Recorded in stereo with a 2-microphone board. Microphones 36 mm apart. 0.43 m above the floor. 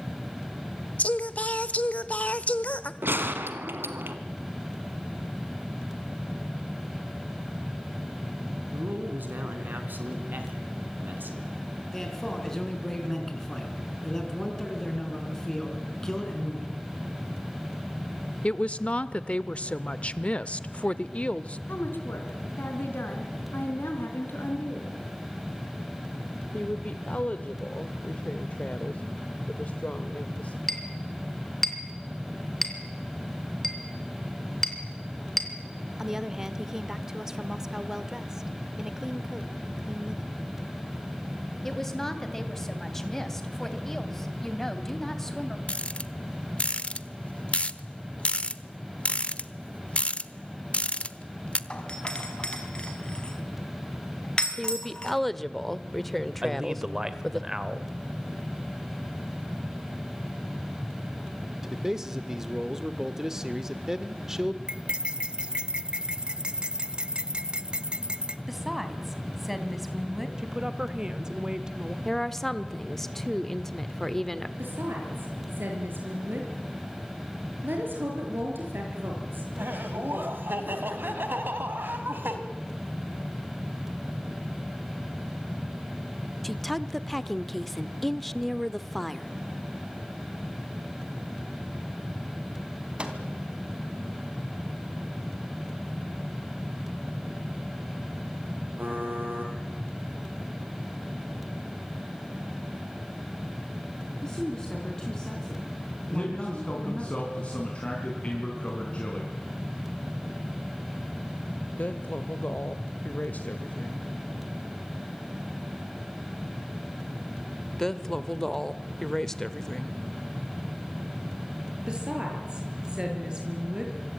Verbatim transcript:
Jingle bells, jingle bells, jingle. Oh. Ooh, was now an absolute effort. They had fought as only brave men can fight. They left one-third of their number on the field, killed and wounded. It was not that they were so much missed, for the eels. How much work have they done? I am now having to undo it. He would be eligible, returned Travis, with a strong emphasis. On the other hand, he came back to us from Moscow well-dressed, in a clean coat, clean linen. It was not that they were so much missed, for the eels, you know, do not swim around. He would be eligible, returned Travis. I lead the life with an owl. The bases of these rolls were bolted a series of heavy, chilled... Besides, said Miss Winwood. She put up her hands and waved him away. There are some things too intimate for even... Besides, said Miss Winwood, let us hope it won't affect votes. She tugged the packing case an inch nearer the fire. Nick has helped himself to some attractive amber-colored jelly. Then Clovel Doll erased everything. Then Clovel Doll erased everything. Besides, said Miss Winwood,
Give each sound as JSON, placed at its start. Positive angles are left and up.
{"t": 1.0, "sound": "singing", "side_deg": 40, "distance_m": 1.0}
{"t": 3.0, "sound": "a gunshot", "side_deg": -85, "distance_m": 1.7}
{"t": 8.7, "sound": "a man speaking", "side_deg": -65, "distance_m": 3.5}
{"t": 11.9, "sound": "a man speaking", "side_deg": 10, "distance_m": 5.5}
{"t": 18.4, "sound": "a woman speaking", "side_deg": 35, "distance_m": 0.9}
{"t": 21.7, "sound": "a woman speaking", "side_deg": 75, "distance_m": 5.0}
{"t": 26.5, "sound": "a woman speaking", "side_deg": 40, "distance_m": 1.0}
{"t": 30.7, "sound": "a clink", "side_deg": 5, "distance_m": 4.0}
{"t": 36.0, "sound": "a woman speaking", "side_deg": -15, "distance_m": 1.3}
{"t": 41.6, "sound": "a woman speaking", "side_deg": 10, "distance_m": 3.0}
{"t": 45.7, "sound": "a rattle", "side_deg": 35, "distance_m": 0.8}
{"t": 51.7, "sound": "a doorbell", "side_deg": 25, "distance_m": 4.0}
{"t": 54.6, "sound": "a woman speaking", "side_deg": 5, "distance_m": 1.0}
{"t": 56.4, "sound": "a man speaking", "side_deg": -20, "distance_m": 1.8}
{"t": 61.6, "sound": "a man speaking", "side_deg": -15, "distance_m": 1.2}
{"t": 64.7, "sound": "cutlery clinking", "side_deg": -25, "distance_m": 0.9}
{"t": 68.5, "sound": "a woman speaking", "side_deg": -5, "distance_m": 3.0}
{"t": 70.4, "sound": "a woman speaking", "side_deg": -20, "distance_m": 1.1}
{"t": 72.0, "sound": "a woman speaking", "side_deg": 10, "distance_m": 1.2}
{"t": 74.6, "sound": "a woman speaking", "side_deg": -70, "distance_m": 6.5}
{"t": 79.5, "sound": "laughter", "side_deg": -70, "distance_m": 3.0}
{"t": 86.4, "sound": "a woman speaking", "side_deg": 5, "distance_m": 0.8}
{"t": 93.0, "sound": "a microwave", "side_deg": -30, "distance_m": 3.0}
{"t": 98.8, "sound": "typing on a keyboard", "side_deg": -65, "distance_m": 8.0}
{"t": 104.2, "sound": "a woman speaking", "side_deg": 15, "distance_m": 4.0}
{"t": 106.1, "sound": "a man speaking", "side_deg": 30, "distance_m": 4.0}
{"t": 111.8, "sound": "a woman speaking", "side_deg": 50, "distance_m": 1.5}
{"t": 117.8, "sound": "a woman speaking", "side_deg": 15, "distance_m": 1.4}
{"t": 121.9, "sound": "a woman speaking", "side_deg": -25, "distance_m": 7.5}